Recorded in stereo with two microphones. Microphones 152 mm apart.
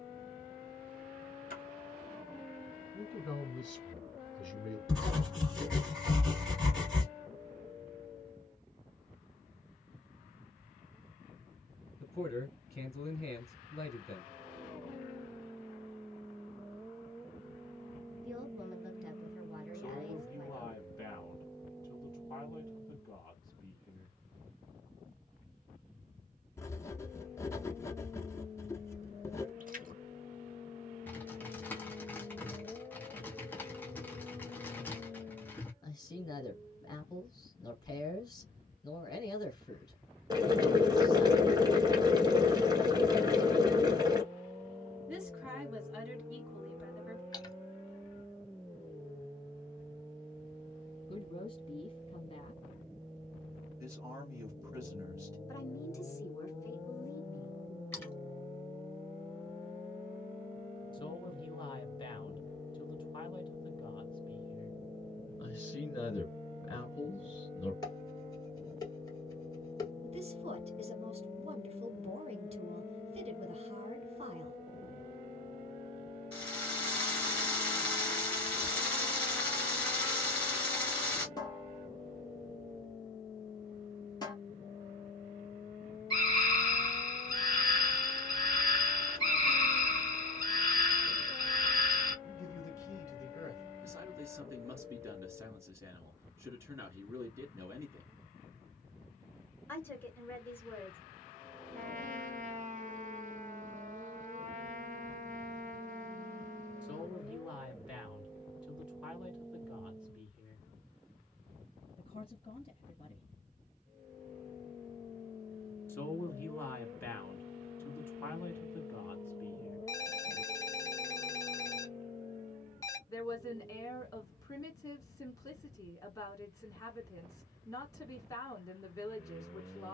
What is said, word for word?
Muito legal a música de meio. The porter, candle in hand, lighted them. The old woman looked up with her watery so eyes. So you lie bound till the twilight of the gods be here. I see neither apples, nor pears, nor any other fruit. This cry was uttered equally by the river. Good roast beef, come back. This army of prisoners. But I mean to see where fate will lead me. So will he lie bound till the twilight of the gods be here. I see neither apples nor. This foot is a most wonderful boring tool, fitted with a hard file. Something must be done to silence this animal, should it turn out he really did know anything. I took it and read these words. So will he lie bound till the twilight of the gods be here. The cards have gone to everybody. So will he lie bound till the twilight of the gods be here. There was an air of primitive simplicity about its inhabitants, not to be found in the villages which lie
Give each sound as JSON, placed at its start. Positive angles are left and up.
{"t": 1.5, "sound": "a splash", "side_deg": 55, "distance_m": 1.1}
{"t": 2.9, "sound": "a man speaking", "side_deg": 10, "distance_m": 1.4}
{"t": 4.9, "sound": "writing", "side_deg": 0, "distance_m": 2.0}
{"t": 12.0, "sound": "a man speaking", "side_deg": 25, "distance_m": 1.2}
{"t": 18.2, "sound": "a woman speaking", "side_deg": -5, "distance_m": 2.0}
{"t": 19.7, "sound": "a man speaking", "side_deg": 25, "distance_m": 1.3}
{"t": 26.6, "sound": "writing", "side_deg": 20, "distance_m": 0.7}
{"t": 29.6, "sound": "a splash", "side_deg": -60, "distance_m": 0.9}
{"t": 31.1, "sound": "typing on a keyboard", "side_deg": 10, "distance_m": 1.1}
{"t": 35.8, "sound": "a man speaking", "side_deg": 25, "distance_m": 1.3}
{"t": 40.3, "sound": "boiling", "side_deg": -25, "distance_m": 0.8}
{"t": 45.1, "sound": "a woman speaking", "side_deg": -10, "distance_m": 2.0}
{"t": 47.3, "sound": "a splash", "side_deg": 25, "distance_m": 0.8}
{"t": 51.1, "sound": "a woman speaking", "side_deg": 30, "distance_m": 2.0}
{"t": 53.8, "sound": "a man speaking", "side_deg": -20, "distance_m": 1.6}
{"t": 55.5, "sound": "a woman speaking", "side_deg": 20, "distance_m": 1.2}
{"t": 57.9, "sound": "a splash", "side_deg": 15, "distance_m": 1.5}
{"t": 60.9, "sound": "a man speaking", "side_deg": 30, "distance_m": 1.1}
{"t": 65.4, "sound": "a man speaking", "side_deg": 20, "distance_m": 1.8}
{"t": 67.8, "sound": "dishes clattering", "side_deg": 25, "distance_m": 1.5}
{"t": 70.0, "sound": "a woman speaking", "side_deg": -40, "distance_m": 1.4}
{"t": 76.3, "sound": "a drill", "side_deg": 10, "distance_m": 1.8}
{"t": 81.4, "sound": "a cupboard door", "side_deg": 25, "distance_m": 1.3}
{"t": 86.1, "sound": "a scream", "side_deg": 25, "distance_m": 1.9}
{"t": 92.2, "sound": "a man speaking", "side_deg": 20, "distance_m": 1.5}
{"t": 93.8, "sound": "a man speaking", "side_deg": -15, "distance_m": 1.2}
{"t": 99.7, "sound": "a woman speaking", "side_deg": 15, "distance_m": 1.1}
{"t": 101.7, "sound": "a trumpet", "side_deg": -50, "distance_m": 0.8}
{"t": 106.8, "sound": "a man speaking", "side_deg": -5, "distance_m": 1.7}
{"t": 112.0, "sound": "a woman speaking", "side_deg": 35, "distance_m": 2.0}
{"t": 115.9, "sound": "a man speaking", "side_deg": 15, "distance_m": 1.1}
{"t": 119.9, "sound": "a ringtone", "side_deg": 20, "distance_m": 0.7}
{"t": 123.1, "sound": "a woman speaking", "side_deg": 20, "distance_m": 1.1}